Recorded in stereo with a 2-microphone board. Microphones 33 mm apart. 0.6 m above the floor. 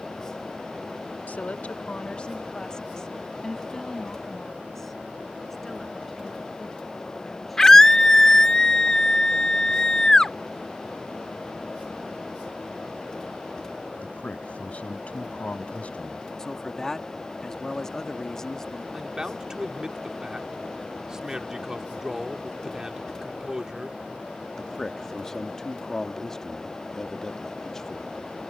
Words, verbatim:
Stilla took honors in classes and fell in mathematics. Stilla obtained a The crick for some two-pronged instrument. So for that, as well as other reasons, I'm bound to admit the fact. Smerdyakov drawled with pedantic composure. The crick for some two-pronged instrument, evidently each foot.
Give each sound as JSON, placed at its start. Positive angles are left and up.
{"t": 1.3, "sound": "a woman speaking", "side_deg": 55}
{"t": 7.6, "sound": "a scream", "side_deg": 15}
{"t": 14.0, "sound": "a man speaking", "side_deg": 45}
{"t": 16.4, "sound": "a man speaking", "side_deg": 15}
{"t": 18.9, "sound": "a man speaking", "side_deg": -20}
{"t": 24.6, "sound": "a man speaking", "side_deg": 15}